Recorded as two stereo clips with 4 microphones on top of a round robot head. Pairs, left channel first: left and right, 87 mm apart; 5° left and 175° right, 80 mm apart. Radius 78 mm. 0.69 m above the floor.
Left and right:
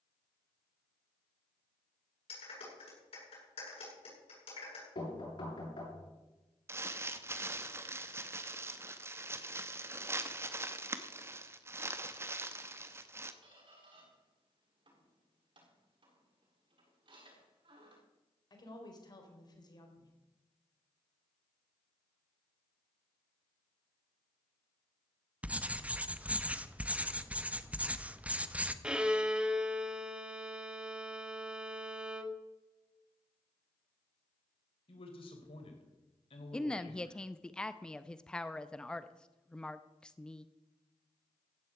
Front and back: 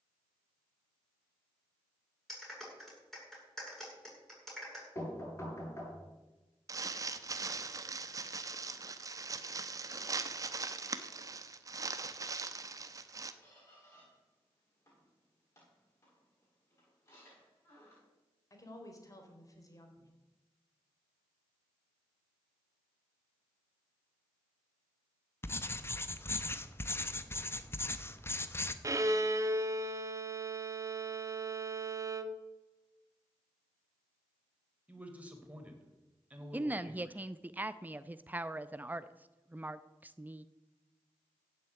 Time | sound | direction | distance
2.3 | a clap | 90° left | 8.5 m
5.0 | knocking | 65° left | 9 m
6.7 | crumpling | 145° right | 0.9 m
13.4 | a squeak | 60° right | 7 m
18.5 | a woman speaking | 50° left | 3.5 m
25.4 | writing | 25° right | 0.9 m
28.8 | a violin | 165° right | 1.0 m
34.9 | a man speaking | 110° left | 3.5 m
36.5 | a woman speaking | 160° left | 0.5 m